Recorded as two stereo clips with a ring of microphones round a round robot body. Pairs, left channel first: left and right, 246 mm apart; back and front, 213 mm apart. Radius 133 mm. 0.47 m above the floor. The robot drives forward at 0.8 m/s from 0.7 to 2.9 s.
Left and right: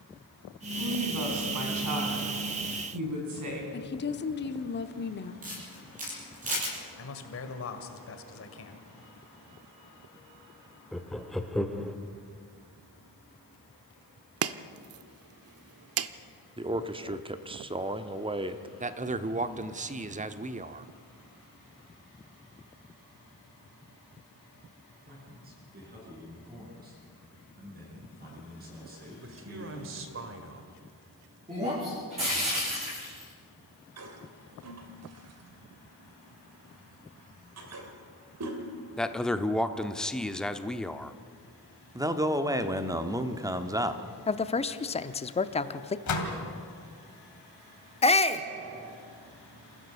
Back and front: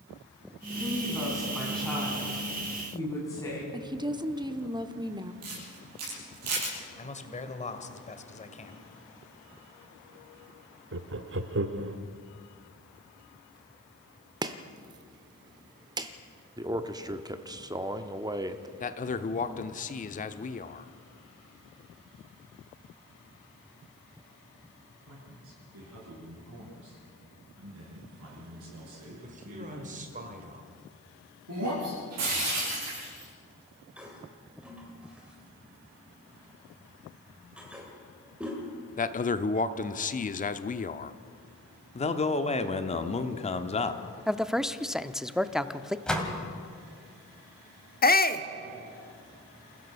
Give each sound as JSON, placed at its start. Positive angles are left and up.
{"t": 0.8, "sound": "a woman speaking", "azimuth_deg": -85, "distance_m": 5.5}
{"t": 3.7, "sound": "a woman speaking", "azimuth_deg": 65, "distance_m": 1.1}
{"t": 5.4, "sound": "a camera shutter", "azimuth_deg": -30, "distance_m": 8.0}
{"t": 7.0, "sound": "a man speaking", "azimuth_deg": 120, "distance_m": 2.0}
{"t": 10.9, "sound": "laughter", "azimuth_deg": 0, "distance_m": 1.2}
{"t": 14.4, "sound": "chopping", "azimuth_deg": -70, "distance_m": 0.7}
{"t": 16.6, "sound": "a man speaking", "azimuth_deg": -50, "distance_m": 1.0}
{"t": 18.8, "sound": "a man speaking", "azimuth_deg": -140, "distance_m": 0.9}
{"t": 25.1, "sound": "a man speaking", "azimuth_deg": -35, "distance_m": 6.5}
{"t": 29.2, "sound": "a man speaking", "azimuth_deg": -55, "distance_m": 2.0}
{"t": 31.5, "sound": "breaking glass", "azimuth_deg": -20, "distance_m": 9.5}
{"t": 34.0, "sound": "a toilet flushing", "azimuth_deg": -85, "distance_m": 3.0}
{"t": 39.0, "sound": "a man speaking", "azimuth_deg": 175, "distance_m": 0.9}
{"t": 42.0, "sound": "a man speaking", "azimuth_deg": -155, "distance_m": 1.1}
{"t": 44.3, "sound": "a man speaking", "azimuth_deg": 85, "distance_m": 0.7}
{"t": 46.1, "sound": "a door slam", "azimuth_deg": 95, "distance_m": 2.5}
{"t": 48.0, "sound": "a shout", "azimuth_deg": 150, "distance_m": 1.0}